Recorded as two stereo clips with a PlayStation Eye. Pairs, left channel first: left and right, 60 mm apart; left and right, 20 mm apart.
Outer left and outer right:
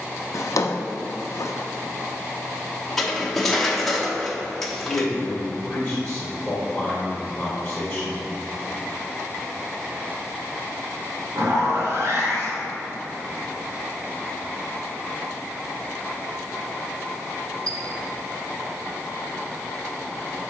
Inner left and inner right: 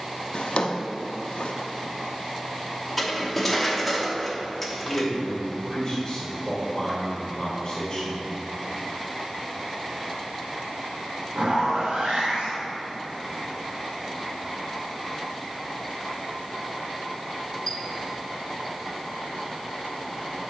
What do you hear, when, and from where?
0.3 s a drawer: 60° left (ahead or behind), 0.5 m
3.0 s cutlery clinking: 5° left (ahead or behind), 0.9 m
4.9 s a man speaking: 20° left (ahead or behind), 1.8 m
11.3 s a zipper: 85° right, 2 m
17.7 s a squeak: 15° left (ahead or behind), 1.0 m